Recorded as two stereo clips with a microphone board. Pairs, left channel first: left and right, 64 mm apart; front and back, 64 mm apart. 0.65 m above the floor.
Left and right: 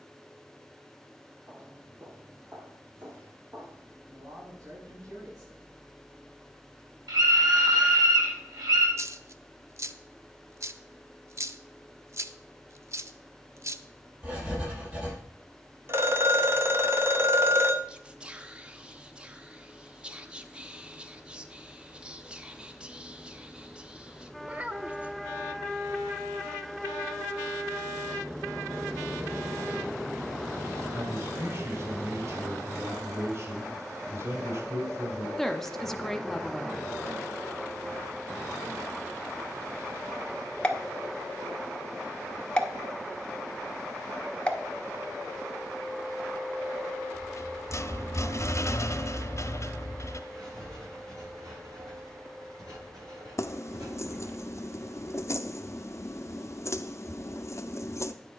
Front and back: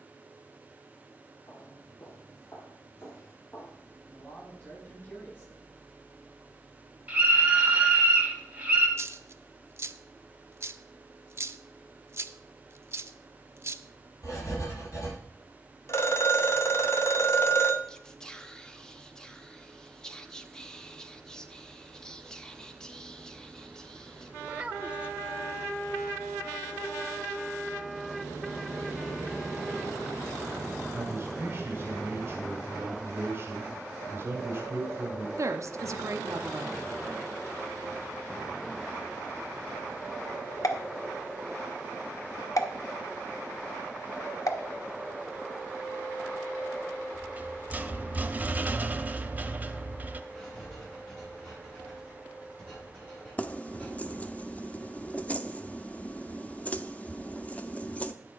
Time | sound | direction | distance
1.5 | footsteps | 25° right | 3.5 m
4.1 | a man speaking | 60° right | 5 m
7.1 | a scream | 110° right | 4 m
9.0 | a dropped coin | 130° right | 0.6 m
14.2 | writing | 30° right | 7 m
15.9 | a phone ringing | 40° right | 1.1 m
17.9 | whispering | 55° right | 0.6 m
24.4 | a child speaking | 130° right | 0.6 m
30.9 | a man speaking | 130° right | 1.9 m
35.4 | a woman speaking | 175° left | 0.9 m
40.6 | a pop | 20° left | 1.0 m
47.1 | a rattle | 120° left | 0.6 m
50.3 | writing | 70° right | 6 m
53.4 | keys jangling | 65° left | 0.6 m